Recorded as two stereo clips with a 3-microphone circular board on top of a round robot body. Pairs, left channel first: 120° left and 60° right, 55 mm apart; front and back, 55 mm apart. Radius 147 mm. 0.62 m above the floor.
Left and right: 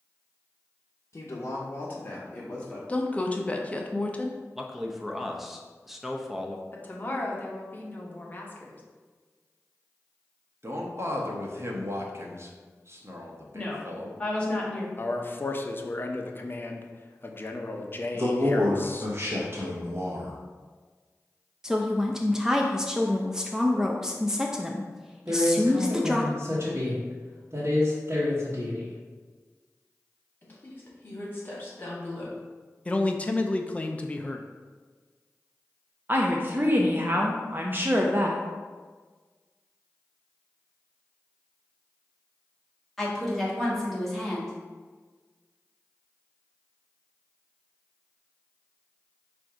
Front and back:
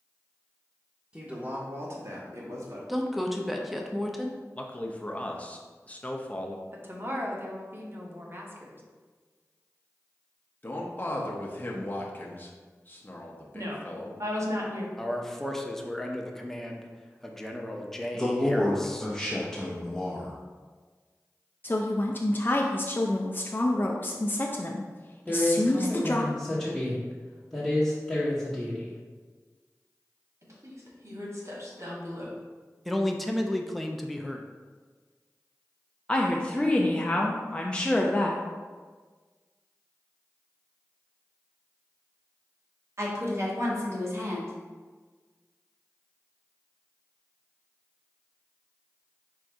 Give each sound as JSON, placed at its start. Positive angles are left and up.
{"t": 1.1, "sound": "a woman speaking", "azimuth_deg": 110, "distance_m": 0.9}
{"t": 2.9, "sound": "a woman speaking", "azimuth_deg": 95, "distance_m": 0.8}
{"t": 4.5, "sound": "a man speaking", "azimuth_deg": 20, "distance_m": 0.7}
{"t": 6.7, "sound": "a woman speaking", "azimuth_deg": 160, "distance_m": 1.1}
{"t": 10.6, "sound": "a man speaking", "azimuth_deg": -45, "distance_m": 1.0}
{"t": 13.5, "sound": "a woman speaking", "azimuth_deg": -170, "distance_m": 1.2}
{"t": 15.0, "sound": "a man speaking", "azimuth_deg": 80, "distance_m": 0.7}
{"t": 18.1, "sound": "a man speaking", "azimuth_deg": -75, "distance_m": 1.0}
{"t": 21.6, "sound": "a woman speaking", "azimuth_deg": 15, "distance_m": 0.6}
{"t": 25.2, "sound": "a man speaking", "azimuth_deg": -85, "distance_m": 1.3}
{"t": 30.4, "sound": "a woman speaking", "azimuth_deg": 170, "distance_m": 1.9}
{"t": 32.9, "sound": "a man speaking", "azimuth_deg": 85, "distance_m": 0.5}
{"t": 36.1, "sound": "a woman speaking", "azimuth_deg": -60, "distance_m": 0.7}
{"t": 43.0, "sound": "a woman speaking", "azimuth_deg": -155, "distance_m": 1.7}